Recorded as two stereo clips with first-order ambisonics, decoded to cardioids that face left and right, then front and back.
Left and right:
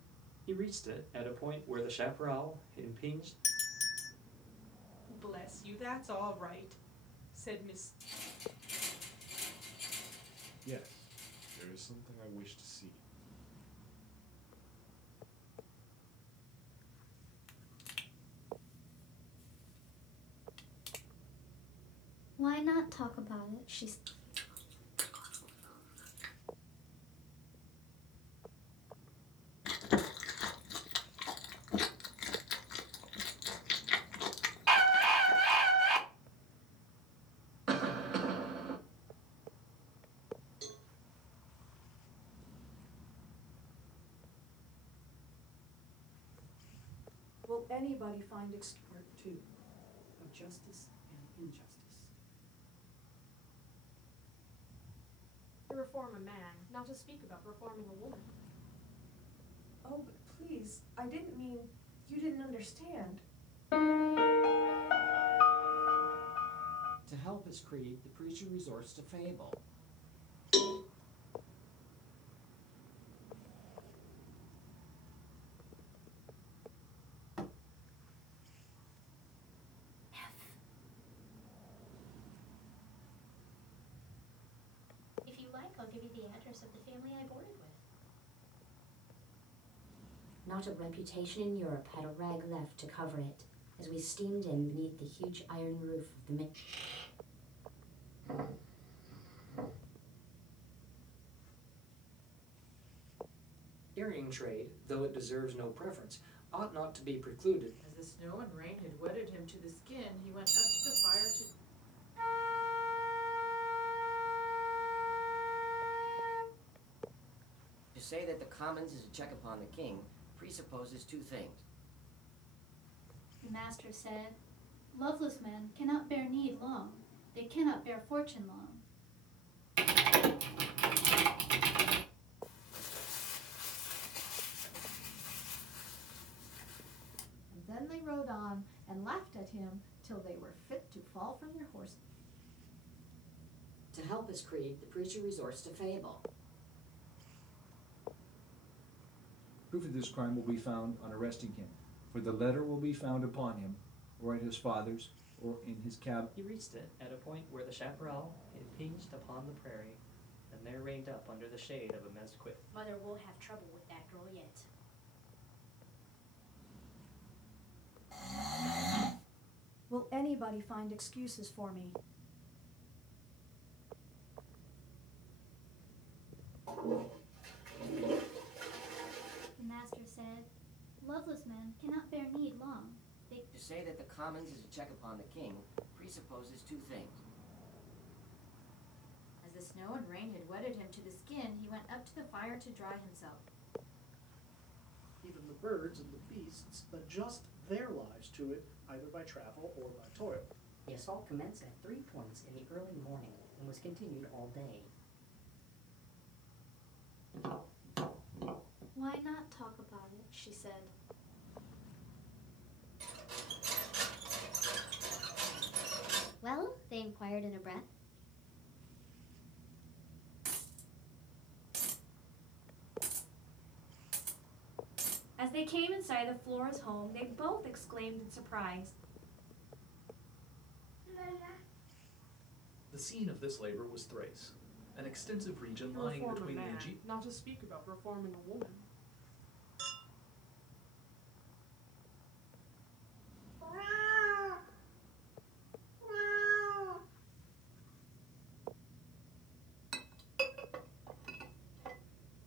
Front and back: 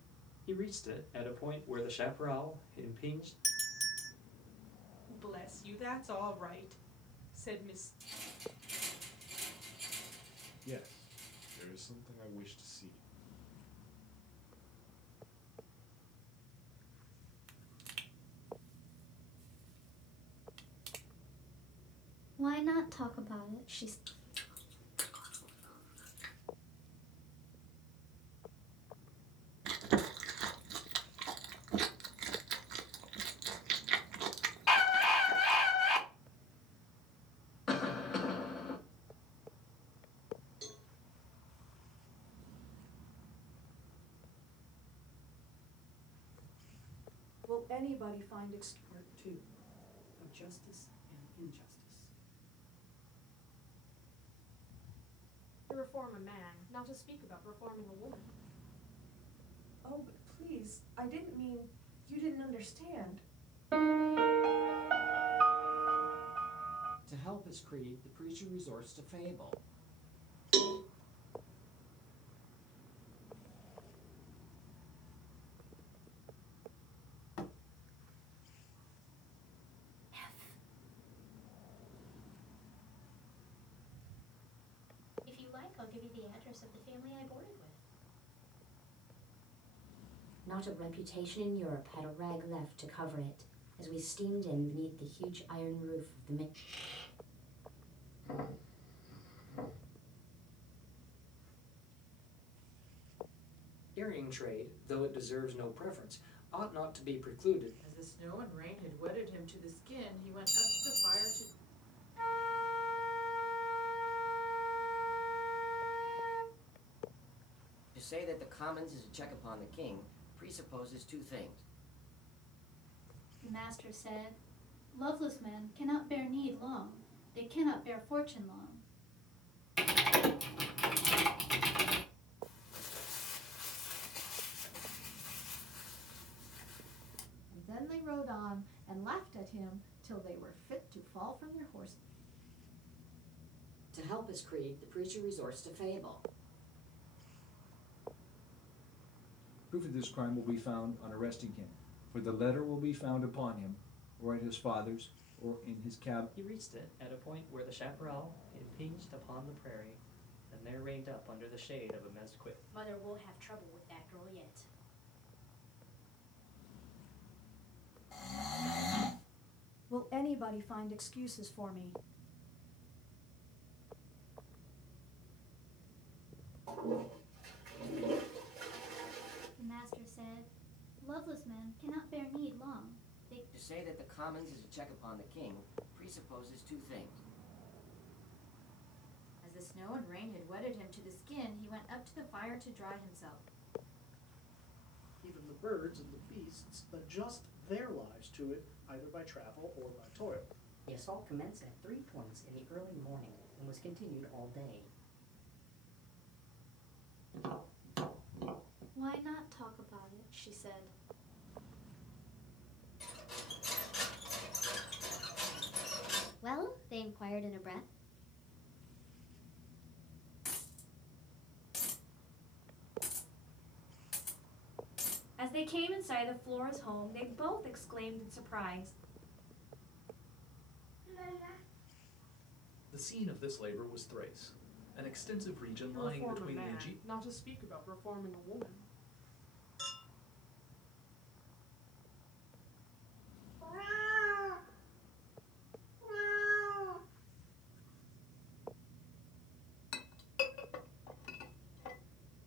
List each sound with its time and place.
0.5 s a man speaking: 50° right, 1.2 m
3.4 s a doorbell: 70° left, 1.2 m
5.1 s a woman speaking: 15° left, 1.0 m
8.0 s a rattle: 120° left, 1.2 m
10.7 s a man speaking: 70° right, 0.7 m
17.5 s a pop: 145° left, 0.8 m
22.4 s a woman speaking: 75° left, 0.9 m
24.1 s chewing: 65° right, 1.1 m
29.6 s chewing: 135° left, 0.6 m
34.7 s a scream: 55° right, 1.3 m
37.7 s a cough: 55° right, 0.7 m
40.6 s a cowbell: 130° right, 1.3 m
47.5 s a woman speaking: 150° right, 1.5 m
48.9 s a man speaking: 25° right, 1.3 m
55.7 s a woman speaking: 10° left, 1.1 m
59.8 s a woman speaking: 150° right, 1.7 m
63.7 s a piano: 125° left, 0.9 m
67.1 s a woman speaking: 110° right, 0.6 m
70.5 s a cowbell: 165° left, 0.8 m
77.4 s a thud: 15° right, 1.3 m
80.1 s whispering: 170° right, 1.5 m
85.3 s a woman speaking: 85° right, 1.8 m
90.5 s a woman speaking: 90° right, 2 m
96.5 s a squeak: 90° right, 1.8 m
98.2 s a crack: 35° right, 0.9 m
104.0 s a man speaking: 35° right, 1.2 m
107.8 s a woman speaking: 170° right, 1.9 m
110.5 s a clink: 95° right, 1.2 m
112.2 s a flute: 80° right, 1.1 m
118.0 s a man speaking: 60° right, 0.9 m
123.4 s a woman speaking: 95° right, 2 m
129.8 s typing on a keyboard: 90° right, 0.9 m
132.4 s crumpling: 55° left, 0.6 m
137.5 s a woman speaking: 175° right, 1.6 m
143.9 s a woman speaking: 140° right, 1.4 m
149.7 s a man speaking: 20° right, 0.6 m
156.4 s a man speaking: 5° left, 1.2 m
162.7 s a woman speaking: 100° right, 2 m
168.1 s snoring: straight ahead, 0.8 m
169.9 s a woman speaking: 15° right, 0.6 m
176.7 s a toilet flushing: 130° right, 1.0 m
179.6 s a woman speaking: 110° right, 0.8 m
183.5 s a man speaking: straight ahead, 1.4 m
189.4 s a woman speaking: 70° left, 1.1 m
195.2 s a man speaking: 40° right, 1.2 m
200.9 s a man speaking: 135° right, 1.2 m
207.3 s tapping: 145° right, 0.8 m
208.9 s a woman speaking: 170° left, 1.1 m
213.0 s cutlery clinking: 75° right, 1.4 m
216.4 s a woman speaking: 50° left, 0.6 m
220.4 s a dropped coin: 70° right, 1.4 m
225.4 s a woman speaking: 90° right, 1.5 m
231.1 s a child speaking: 90° right, 0.6 m
232.9 s a man speaking: 5° right, 0.9 m
235.9 s a woman speaking: 90° right, 1.0 m
239.8 s a clink: 95° right, 1.7 m
243.6 s a cat meowing: 100° right, 1.1 m
249.9 s a clink: 30° right, 0.6 m